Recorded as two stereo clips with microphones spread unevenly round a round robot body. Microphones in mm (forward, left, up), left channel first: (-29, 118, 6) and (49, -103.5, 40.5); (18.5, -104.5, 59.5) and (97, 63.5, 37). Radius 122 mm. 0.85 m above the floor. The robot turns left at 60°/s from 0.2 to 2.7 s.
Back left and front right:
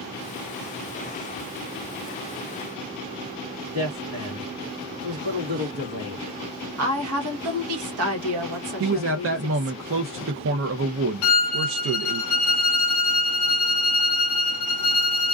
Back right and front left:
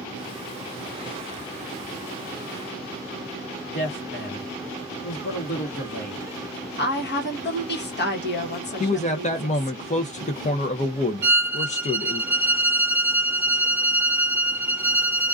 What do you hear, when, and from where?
3.7 s a woman speaking: 80° right, 1.1 m
6.8 s a woman speaking: 90° right, 1.1 m
8.8 s a man speaking: 70° right, 0.6 m
11.2 s a violin: 145° left, 0.8 m